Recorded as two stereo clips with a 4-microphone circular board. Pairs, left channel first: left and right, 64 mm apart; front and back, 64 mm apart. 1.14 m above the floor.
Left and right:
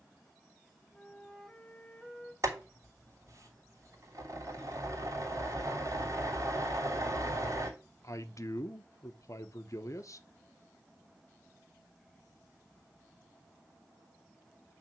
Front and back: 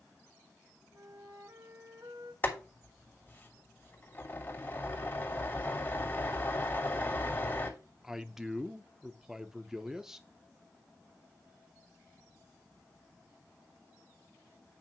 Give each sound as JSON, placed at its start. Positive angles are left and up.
{"t": 0.9, "sound": "a flute", "azimuth_deg": 175, "distance_m": 2.0}
{"t": 2.4, "sound": "boiling", "azimuth_deg": -60, "distance_m": 3.0}
{"t": 8.0, "sound": "a man speaking", "azimuth_deg": 100, "distance_m": 0.9}